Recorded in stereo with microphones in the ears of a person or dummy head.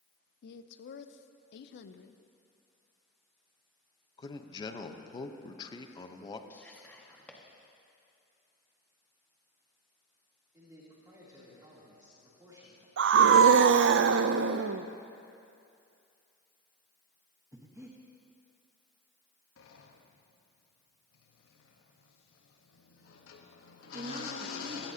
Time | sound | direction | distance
0.4 | a woman speaking | 65° left (ahead or behind) | 0.8 m
4.2 | a man speaking | 25° left (ahead or behind) | 0.9 m
6.5 | whispering | 10° left (ahead or behind) | 1.7 m
10.5 | a man speaking | 20° right (ahead or behind) | 3 m
13.0 | a scream | 65° right (ahead or behind) | 0.6 m
17.5 | breathing | 15° right (ahead or behind) | 1.2 m
19.6 | a sliding door | 80° left | 1.2 m
23.9 | a woman speaking | 35° right (ahead or behind) | 2 m